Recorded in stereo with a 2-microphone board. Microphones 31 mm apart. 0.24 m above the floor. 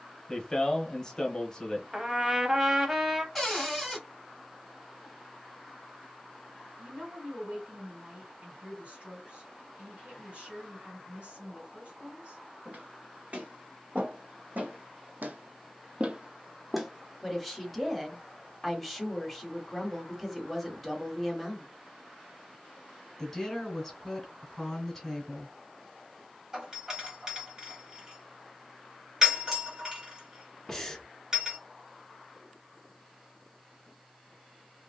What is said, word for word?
They fell and stumbled so that... You know when you awaken in the night and hear the strokes, and you can't be sure you haven't missed some of the first ones? But if she did, I'm sure she would grumble because it wasn't double the amount. The dinner was put upon the table.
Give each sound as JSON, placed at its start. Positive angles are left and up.
{"t": 0.3, "sound": "a man speaking", "side_deg": 20, "distance_m": 1.0}
{"t": 1.9, "sound": "a trumpet", "side_deg": -10, "distance_m": 0.6}
{"t": 3.4, "sound": "a cupboard door", "side_deg": 0, "distance_m": 1.4}
{"t": 6.8, "sound": "a woman speaking", "side_deg": -40, "distance_m": 2.0}
{"t": 12.7, "sound": "footsteps", "side_deg": -50, "distance_m": 1.8}
{"t": 17.2, "sound": "a woman speaking", "side_deg": 0, "distance_m": 1.0}
{"t": 23.2, "sound": "a woman speaking", "side_deg": 0, "distance_m": 1.4}
{"t": 26.5, "sound": "a doorbell", "side_deg": -20, "distance_m": 1.5}
{"t": 30.7, "sound": "breathing", "side_deg": 15, "distance_m": 0.7}